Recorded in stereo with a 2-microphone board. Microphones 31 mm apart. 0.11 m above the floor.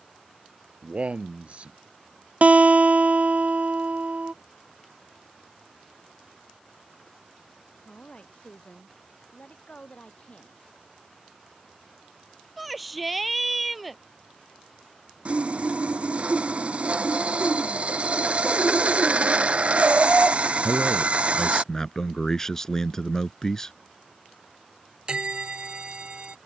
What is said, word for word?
Wands. All right, Susan. Let it go that I can't. For shame! Hello, I snapped ungraciously into the mouthpiece.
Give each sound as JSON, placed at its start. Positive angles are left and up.
{"t": 0.8, "sound": "a man speaking", "side_deg": -45}
{"t": 2.4, "sound": "a guitar", "side_deg": -55}
{"t": 7.8, "sound": "a woman speaking", "side_deg": 40}
{"t": 12.6, "sound": "a shout", "side_deg": 0}
{"t": 15.2, "sound": "sawing", "side_deg": -40}
{"t": 20.6, "sound": "a man speaking", "side_deg": 20}
{"t": 25.1, "sound": "a bell", "side_deg": -30}